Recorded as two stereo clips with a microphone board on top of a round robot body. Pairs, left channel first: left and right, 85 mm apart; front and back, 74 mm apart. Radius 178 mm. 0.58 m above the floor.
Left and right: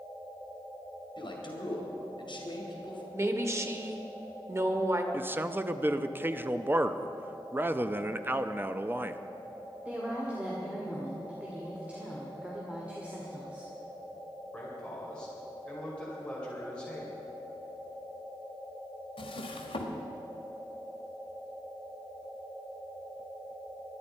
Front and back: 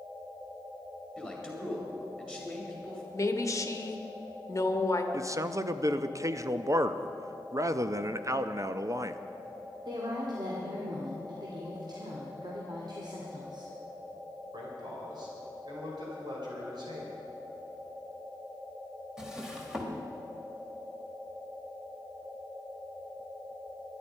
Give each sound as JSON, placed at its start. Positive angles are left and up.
{"t": 1.2, "sound": "a man speaking", "azimuth_deg": 100, "distance_m": 2.5}
{"t": 3.1, "sound": "a woman speaking", "azimuth_deg": -40, "distance_m": 1.7}
{"t": 5.1, "sound": "a man speaking", "azimuth_deg": -150, "distance_m": 0.8}
{"t": 9.8, "sound": "a woman speaking", "azimuth_deg": -165, "distance_m": 2.0}
{"t": 14.5, "sound": "a man speaking", "azimuth_deg": 170, "distance_m": 3.0}
{"t": 19.2, "sound": "a drawer", "azimuth_deg": 95, "distance_m": 1.2}